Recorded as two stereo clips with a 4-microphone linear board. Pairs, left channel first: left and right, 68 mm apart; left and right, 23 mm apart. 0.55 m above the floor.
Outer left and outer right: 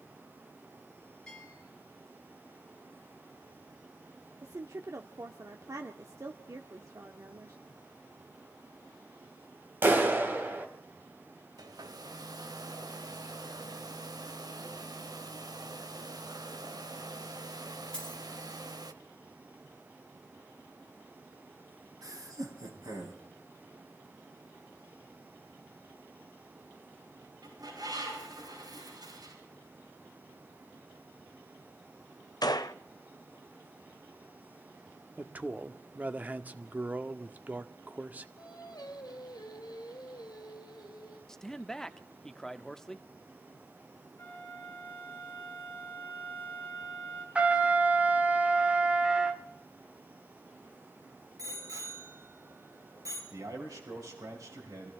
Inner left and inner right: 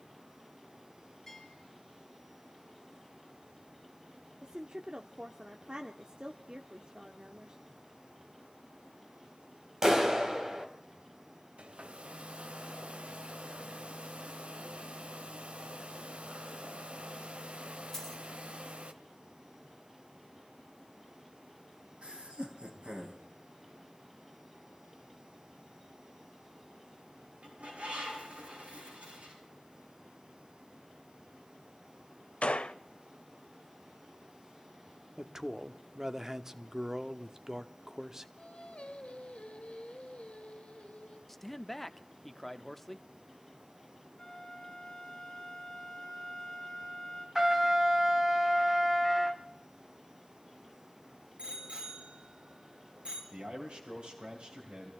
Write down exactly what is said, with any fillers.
The centripetal force on our planet is still fearfully strong, Realmers. A tall, rather handsome girl with dark coarse. Stand back, he cried hoarsely. The Irish girl scratched her head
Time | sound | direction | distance
1.3 | a bell | 10° left (ahead or behind) | 8 m
4.4 | a woman speaking | 50° right (ahead or behind) | 0.9 m
9.8 | a clap | 30° right (ahead or behind) | 3 m
11.6 | a hair dryer | 70° right (ahead or behind) | 1.1 m
17.9 | a dropped coin | 15° left (ahead or behind) | 6 m
22.0 | laughter | 70° right (ahead or behind) | 5 m
27.4 | a bird | 75° right (ahead or behind) | 9.5 m
32.4 | a gunshot | 75° left (ahead or behind) | 0.8 m
35.2 | a man speaking | 20° right (ahead or behind) | 1.0 m
38.4 | singing | 70° left (ahead or behind) | 2 m
41.3 | a man speaking | 10° left (ahead or behind) | 0.8 m
44.2 | a flute | 40° left (ahead or behind) | 5 m
47.4 | a trumpet | 15° right (ahead or behind) | 1.6 m
51.4 | a bicycle bell | 55° right (ahead or behind) | 6 m
53.3 | a man speaking | 70° right (ahead or behind) | 3 m